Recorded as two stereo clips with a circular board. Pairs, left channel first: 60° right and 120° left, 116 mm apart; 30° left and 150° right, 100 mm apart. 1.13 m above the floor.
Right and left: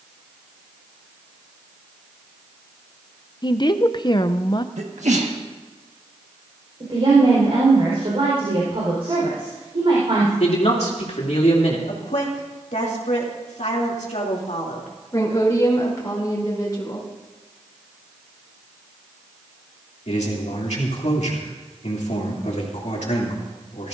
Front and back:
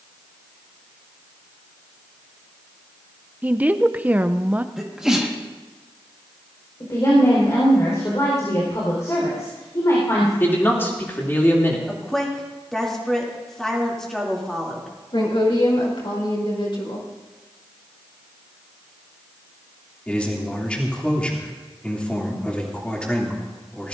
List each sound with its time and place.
3.4 s a woman speaking: 85° right, 0.5 m
4.8 s a sneeze: 125° left, 1.4 m
6.8 s a woman speaking: 85° left, 4 m
10.4 s a man speaking: 40° right, 2.5 m
11.9 s a woman speaking: 55° right, 2.5 m
15.1 s a woman speaking: straight ahead, 3.5 m
20.1 s a man speaking: 50° right, 2.5 m